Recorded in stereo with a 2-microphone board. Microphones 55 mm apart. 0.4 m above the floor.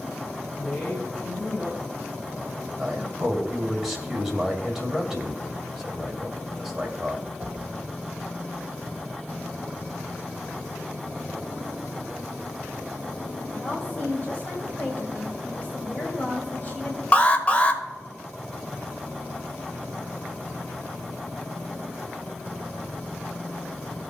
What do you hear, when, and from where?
0.6 s a woman speaking: 10° left (ahead or behind), 1.9 m; by 2.7 s 15° left (ahead or behind), 3.5 m
2.8 s a man speaking: 10° right (ahead or behind), 1.7 m
7.4 s a whoosh: 5° left (ahead or behind), 3.5 m
13.5 s a woman speaking: 30° left (ahead or behind), 1.9 m
17.1 s an alarm: 25° left (ahead or behind), 1.0 m